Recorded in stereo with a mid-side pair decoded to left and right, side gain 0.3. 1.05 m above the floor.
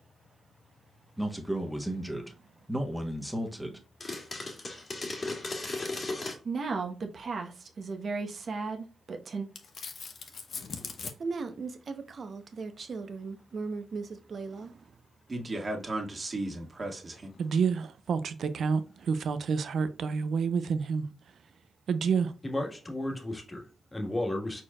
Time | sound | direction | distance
1.2 | a man speaking | straight ahead | 1.2 m
4.0 | a pop | 50° left | 1.6 m
6.5 | a woman speaking | 55° right | 1.1 m
9.6 | crumpling | 65° left | 0.7 m
11.2 | a woman speaking | 50° right | 0.9 m
15.3 | a man speaking | 35° right | 1.8 m
17.4 | a woman speaking | 70° right | 0.6 m
22.4 | a man speaking | 30° left | 1.6 m